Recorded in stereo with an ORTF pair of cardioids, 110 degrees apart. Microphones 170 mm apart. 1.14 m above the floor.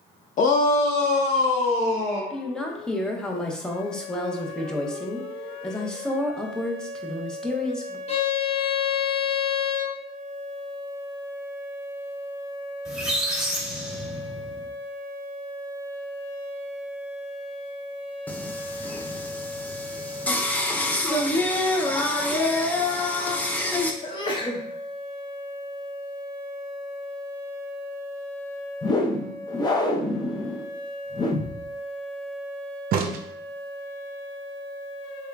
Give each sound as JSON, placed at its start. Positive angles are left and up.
{"t": 0.4, "sound": "a shout", "azimuth_deg": 50, "distance_m": 1.2}
{"t": 2.3, "sound": "a woman speaking", "azimuth_deg": 5, "distance_m": 0.8}
{"t": 8.1, "sound": "a violin", "azimuth_deg": 35, "distance_m": 0.7}
{"t": 12.8, "sound": "a squeak", "azimuth_deg": -5, "distance_m": 1.3}
{"t": 18.3, "sound": "singing", "azimuth_deg": 10, "distance_m": 0.5}
{"t": 24.0, "sound": "a sneeze", "azimuth_deg": 30, "distance_m": 1.1}
{"t": 28.8, "sound": "a whoosh", "azimuth_deg": 25, "distance_m": 0.7}
{"t": 32.9, "sound": "a crack", "azimuth_deg": -65, "distance_m": 0.5}